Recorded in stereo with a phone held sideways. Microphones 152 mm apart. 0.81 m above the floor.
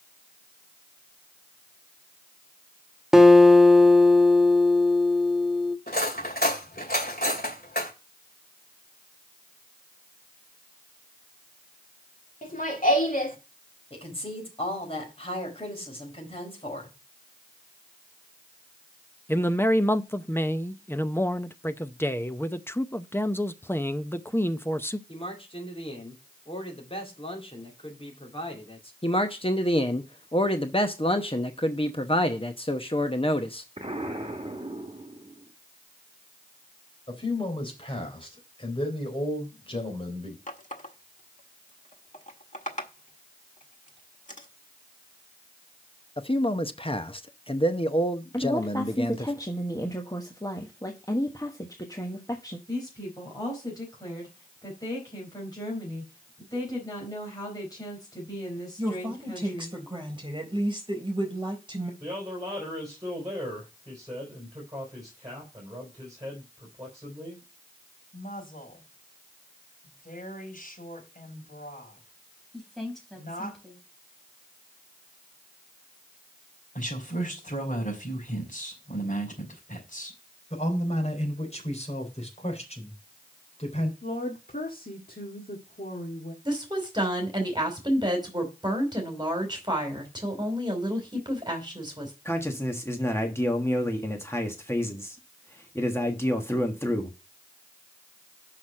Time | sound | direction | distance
3.1 | a guitar | 5° right (ahead or behind) | 0.7 m
5.9 | cutlery clinking | 80° left | 2 m
12.4 | laughter | 65° left (ahead or behind) | 2.0 m
13.9 | a woman speaking | 40° left (ahead or behind) | 5 m
19.3 | a man speaking | 15° left (ahead or behind) | 0.6 m
25.1 | a man speaking | 40° left (ahead or behind) | 2.5 m
29.0 | a man speaking | 40° left (ahead or behind) | 0.7 m
33.8 | an explosion | 40° right (ahead or behind) | 1.2 m
37.1 | a man speaking | 35° left (ahead or behind) | 3.5 m
40.5 | a running tap | 55° left (ahead or behind) | 1.3 m
46.2 | a man speaking | 40° left (ahead or behind) | 0.8 m
48.3 | a woman speaking | 25° left (ahead or behind) | 1.2 m
52.7 | a woman speaking | 25° left (ahead or behind) | 4 m
58.8 | a woman speaking | 30° right (ahead or behind) | 4 m
62.0 | a man speaking | 25° right (ahead or behind) | 3.5 m
68.1 | a woman speaking | 65° left (ahead or behind) | 4.5 m
72.5 | a woman speaking | centre (ahead or behind) | 4 m
76.8 | a man speaking | 55° left (ahead or behind) | 3.5 m
80.5 | a man speaking | 45° left (ahead or behind) | 3.5 m
84.0 | a woman speaking | 70° left (ahead or behind) | 1.5 m
86.5 | a woman speaking | 30° right (ahead or behind) | 3 m
92.2 | a man speaking | 15° left (ahead or behind) | 1.5 m